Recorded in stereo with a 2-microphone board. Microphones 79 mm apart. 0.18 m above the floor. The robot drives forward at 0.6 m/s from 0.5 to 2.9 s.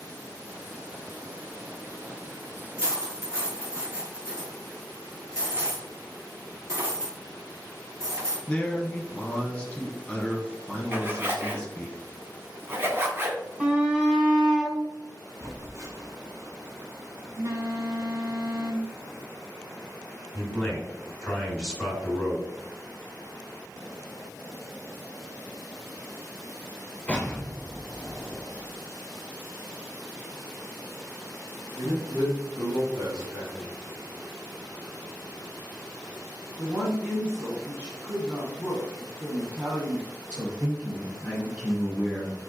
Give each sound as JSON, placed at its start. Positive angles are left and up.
{"t": 2.8, "sound": "cutlery clinking", "side_deg": -45, "distance_m": 2.0}
{"t": 8.5, "sound": "a man speaking", "side_deg": 15, "distance_m": 1.2}
{"t": 10.9, "sound": "a zipper", "side_deg": -30, "distance_m": 0.9}
{"t": 13.6, "sound": "a shout", "side_deg": -15, "distance_m": 1.3}
{"t": 15.4, "sound": "a phone buzzing", "side_deg": -40, "distance_m": 0.8}
{"t": 20.3, "sound": "a man speaking", "side_deg": -10, "distance_m": 2.5}
{"t": 27.1, "sound": "an explosion", "side_deg": 15, "distance_m": 1.6}
{"t": 31.8, "sound": "a man speaking", "side_deg": -60, "distance_m": 2.5}
{"t": 36.6, "sound": "a woman speaking", "side_deg": -30, "distance_m": 1.4}
{"t": 40.3, "sound": "a man speaking", "side_deg": -15, "distance_m": 2.0}